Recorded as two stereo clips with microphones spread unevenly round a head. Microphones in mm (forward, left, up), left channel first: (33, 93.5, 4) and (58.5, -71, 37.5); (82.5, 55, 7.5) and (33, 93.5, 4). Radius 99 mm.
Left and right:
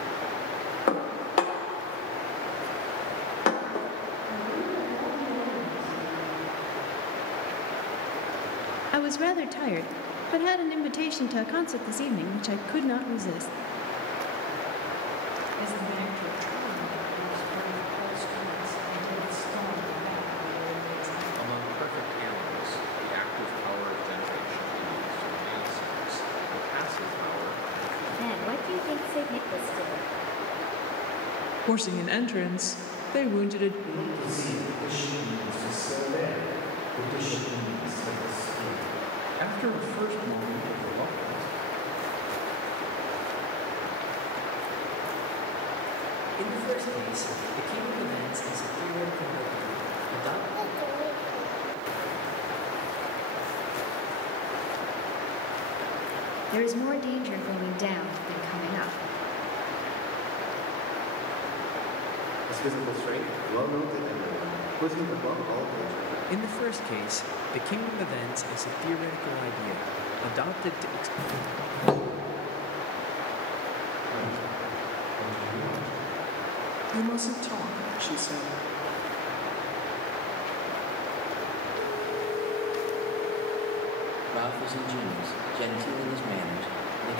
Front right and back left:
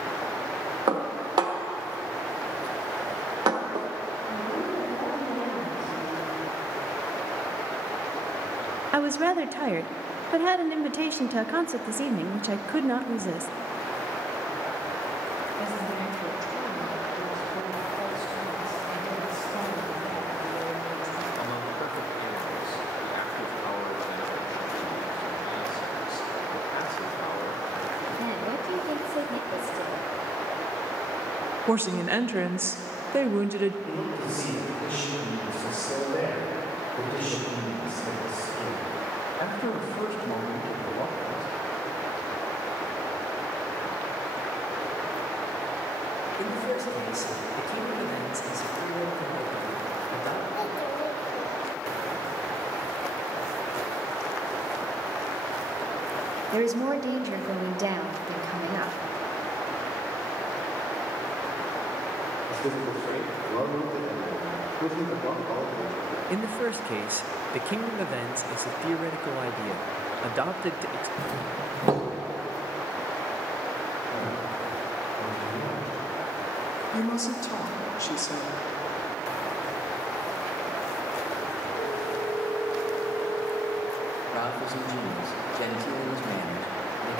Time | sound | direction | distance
0.9 | dishes clattering | 155° left | 1.0 m
4.3 | a woman speaking | 25° right | 5.5 m
8.9 | a woman speaking | 90° left | 0.6 m
15.6 | a woman speaking | 95° right | 1.6 m
21.4 | a man speaking | 55° right | 1.4 m
28.2 | a woman speaking | 175° left | 0.9 m
31.7 | a woman speaking | 90° left | 0.7 m
33.9 | a man speaking | 20° left | 4 m
39.4 | a man speaking | 65° right | 1.7 m
46.4 | a man speaking | 20° right | 4 m
50.5 | a child speaking | 5° right | 1.6 m
56.5 | a woman speaking | 110° left | 1.0 m
62.5 | a man speaking | 100° right | 2.0 m
66.3 | a man speaking | 80° left | 0.7 m
71.2 | a doorbell | 175° right | 0.8 m
74.1 | a man speaking | 85° right | 6.5 m
76.9 | a woman speaking | straight ahead | 1.8 m
81.8 | a phone ringing | 55° right | 2.5 m
84.3 | a man speaking | 20° right | 1.7 m